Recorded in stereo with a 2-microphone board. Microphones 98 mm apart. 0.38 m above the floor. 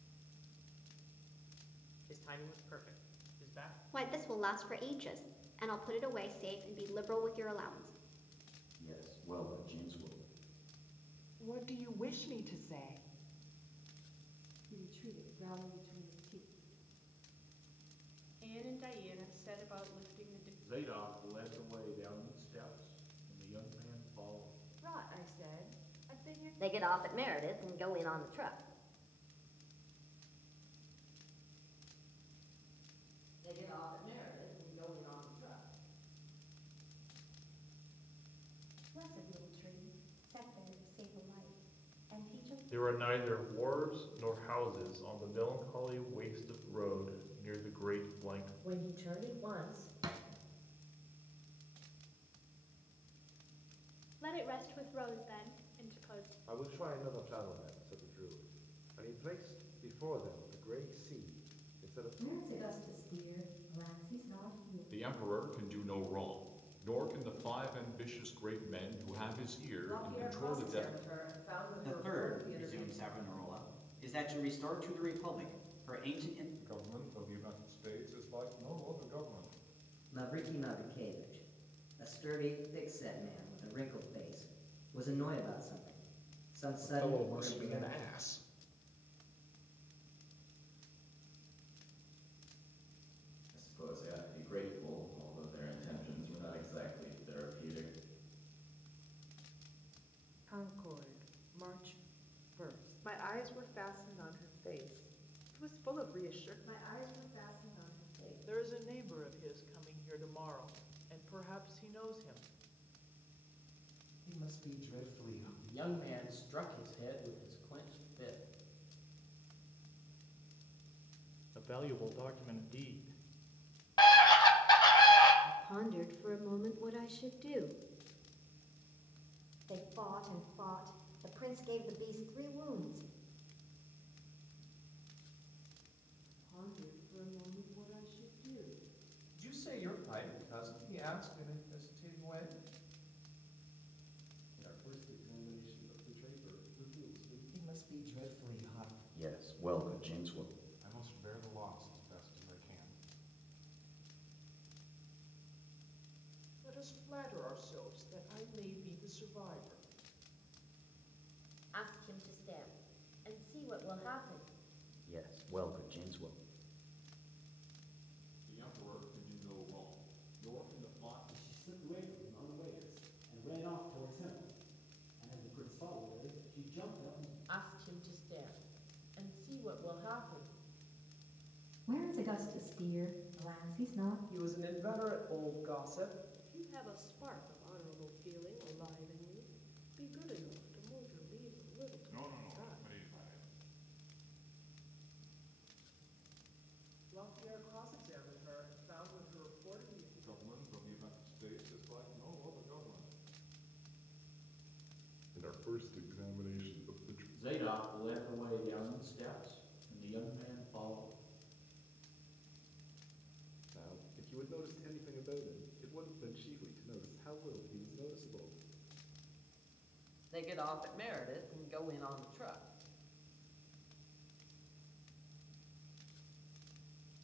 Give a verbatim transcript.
His timing was perfect. He was back. Why, this will last for ages, and I'll put it away safe and be liberal with your allowance. Yes, well, the juice will. What do you wish me to say? He retreated, growling between his teeth. Anne and Diana set about lifting the... Zadok led the way down the steps, and the young man followed. Rot, I said. I've been here... They get off at Meredith and go in on the truck. They get off at Meredith and go in on the truck. Blessed little tree, set there to save a life, and teach us... There were neither wharves nor houses on the melancholy waste of road near the great blank. When he journeyed once... Let it rest with Rose, then, interposed. I will try another channel, then, said the Druid. And he placed before them the great sea, instead of... Where's Augustus, dear? Alas, he's not here. The Emperor can do no wrong, nor can the five ambitious great men who have his ear and control the destiny. The third, resumed Savonarola, is that to restore to the Republic her ancient... In the government of the United States is like no other government. Mavriky Mavrikevich, a sturdy, thick-set man with a wrinkled face, was annoyed about something. Some sudden... The fellow must be an ass. I suppose they ought to be grateful, although their intentions were not exactly therapeutic. Concord, March first. My eyes were fastened on her face. It was full of reassurance. My eyes were fastened on her face. There is a neighbor of his coming here tomorrow, and perhaps he knows him. He must be dreadfully young. The young man struck his head with his clenched fist. A valuable document indeed. I pondered for a moment what I should do. They fought and fought. The prince gave the beast three wounds. I pondered for a moment what I should do. Did you say you're fighting, cousin? He asked in a hesitating way. And our first examination of the draper reveals that he must be dreadfully hot. Yes, well, good James will. I must bear the loss as best as I can. Let us flatter ourselves that I may be the survivor. Ask him to stand, and see what will happen. Yes, well, good James will. The Emperor can do no wrong, nor can the plot... She slipped away from him unawares, and ran off towards him. And as the prince followed her, she jumped up and... Ask him to stand, and see what will happen. Where is Augustus, dear? Alas, he's not. He was an inveterate old gossip. If you have a spark of honorable feeling alive in you, be good enough to move your leaves a little to no, no, no, Lafayette cross-examined her and found that her report of the government of the United States is like no other government. In our first examination of the... Zadok led the way down the steps, and the young man followed. Now, if you had noticed anything about him, it would have been chiefly to notice how little he was noticeable. They get off at Meredith and go in on the truck.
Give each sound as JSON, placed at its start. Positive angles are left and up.
{"t": 2.1, "sound": "a man speaking", "side_deg": 35, "distance_m": 0.9}
{"t": 3.9, "sound": "a woman speaking", "side_deg": 10, "distance_m": 1.0}
{"t": 8.8, "sound": "a man speaking", "side_deg": 50, "distance_m": 4.5}
{"t": 11.4, "sound": "a woman speaking", "side_deg": 20, "distance_m": 1.0}
{"t": 14.7, "sound": "a woman speaking", "side_deg": -65, "distance_m": 2.5}
{"t": 18.4, "sound": "a woman speaking", "side_deg": -10, "distance_m": 1.5}
{"t": 20.6, "sound": "a man speaking", "side_deg": -25, "distance_m": 3.5}
{"t": 24.8, "sound": "a woman speaking", "side_deg": -35, "distance_m": 1.2}
{"t": 26.6, "sound": "a woman speaking", "side_deg": -25, "distance_m": 0.8}
{"t": 33.4, "sound": "a woman speaking", "side_deg": 75, "distance_m": 5.5}
{"t": 38.9, "sound": "a woman speaking", "side_deg": -55, "distance_m": 2.5}
{"t": 42.7, "sound": "a man speaking", "side_deg": 10, "distance_m": 1.4}
{"t": 48.6, "sound": "a woman speaking", "side_deg": -35, "distance_m": 1.3}
{"t": 50.0, "sound": "a thud", "side_deg": -45, "distance_m": 1.2}
{"t": 54.2, "sound": "a woman speaking", "side_deg": 20, "distance_m": 1.0}
{"t": 56.5, "sound": "a man speaking", "side_deg": -15, "distance_m": 1.0}
{"t": 62.2, "sound": "a woman speaking", "side_deg": 55, "distance_m": 5.0}
{"t": 64.9, "sound": "a man speaking", "side_deg": 5, "distance_m": 1.6}
{"t": 69.9, "sound": "a woman speaking", "side_deg": 35, "distance_m": 5.5}
{"t": 71.8, "sound": "a man speaking", "side_deg": 5, "distance_m": 3.5}
{"t": 76.6, "sound": "a man speaking", "side_deg": -30, "distance_m": 2.0}
{"t": 80.1, "sound": "a man speaking", "side_deg": 30, "distance_m": 4.0}
{"t": 86.8, "sound": "a man speaking", "side_deg": 30, "distance_m": 1.1}
{"t": 93.5, "sound": "a man speaking", "side_deg": 40, "distance_m": 5.0}
{"t": 100.5, "sound": "a woman speaking", "side_deg": -20, "distance_m": 1.1}
{"t": 103.0, "sound": "a woman speaking", "side_deg": 15, "distance_m": 0.9}
{"t": 106.7, "sound": "a woman speaking", "side_deg": 75, "distance_m": 5.5}
{"t": 108.5, "sound": "a woman speaking", "side_deg": 5, "distance_m": 0.9}
{"t": 114.3, "sound": "a man speaking", "side_deg": 50, "distance_m": 2.5}
{"t": 115.6, "sound": "a man speaking", "side_deg": 45, "distance_m": 2.0}
{"t": 121.5, "sound": "a man speaking", "side_deg": 20, "distance_m": 0.8}
{"t": 124.0, "sound": "a scream", "side_deg": 50, "distance_m": 1.2}
{"t": 125.4, "sound": "a woman speaking", "side_deg": 5, "distance_m": 0.9}
{"t": 129.7, "sound": "a woman speaking", "side_deg": -45, "distance_m": 1.4}
{"t": 136.2, "sound": "a woman speaking", "side_deg": 55, "distance_m": 6.5}
{"t": 139.3, "sound": "a man speaking", "side_deg": 40, "distance_m": 2.5}
{"t": 144.6, "sound": "a man speaking", "side_deg": 55, "distance_m": 2.5}
{"t": 147.5, "sound": "a man speaking", "side_deg": -60, "distance_m": 1.6}
{"t": 149.2, "sound": "a man speaking", "side_deg": -15, "distance_m": 1.6}
{"t": 150.8, "sound": "a man speaking", "side_deg": -60, "distance_m": 1.9}
{"t": 156.6, "sound": "a woman speaking", "side_deg": 0, "distance_m": 1.7}
{"t": 161.7, "sound": "a woman speaking", "side_deg": 20, "distance_m": 1.6}
{"t": 165.1, "sound": "a man speaking", "side_deg": -15, "distance_m": 0.8}
{"t": 168.5, "sound": "a man speaking", "side_deg": 75, "distance_m": 5.0}
{"t": 171.3, "sound": "a man speaking", "side_deg": 65, "distance_m": 3.5}
{"t": 177.5, "sound": "a woman speaking", "side_deg": -50, "distance_m": 1.5}
{"t": 181.9, "sound": "a woman speaking", "side_deg": -55, "distance_m": 3.0}
{"t": 184.3, "sound": "a woman speaking", "side_deg": -40, "distance_m": 1.9}
{"t": 186.4, "sound": "a woman speaking", "side_deg": -10, "distance_m": 1.3}
{"t": 192.1, "sound": "a man speaking", "side_deg": -35, "distance_m": 2.5}
{"t": 197.1, "sound": "a woman speaking", "side_deg": -30, "distance_m": 4.5}
{"t": 200.2, "sound": "a man speaking", "side_deg": -55, "distance_m": 2.5}
{"t": 205.3, "sound": "a man speaking", "side_deg": -25, "distance_m": 1.2}
{"t": 207.3, "sound": "a man speaking", "side_deg": 70, "distance_m": 5.0}
{"t": 213.7, "sound": "a man speaking", "side_deg": 15, "distance_m": 1.4}
{"t": 220.3, "sound": "a woman speaking", "side_deg": -5, "distance_m": 1.5}